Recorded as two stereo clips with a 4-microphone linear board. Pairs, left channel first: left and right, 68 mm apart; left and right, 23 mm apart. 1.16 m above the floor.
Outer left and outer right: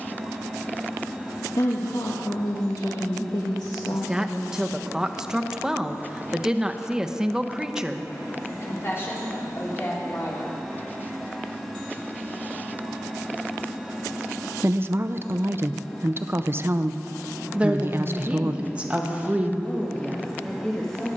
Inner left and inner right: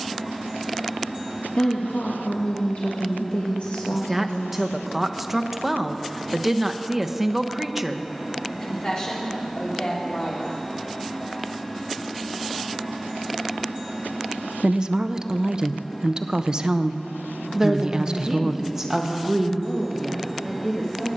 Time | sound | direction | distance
1.6 | a woman speaking | 75° left (ahead or behind) | 1.5 m
3.9 | a woman speaking | 10° right (ahead or behind) | 0.7 m
8.5 | a woman speaking | 40° left (ahead or behind) | 3.5 m
14.6 | a woman speaking | 35° right (ahead or behind) | 0.5 m
17.5 | a woman speaking | 20° right (ahead or behind) | 1.5 m
19.6 | a woman speaking | 10° left (ahead or behind) | 1.3 m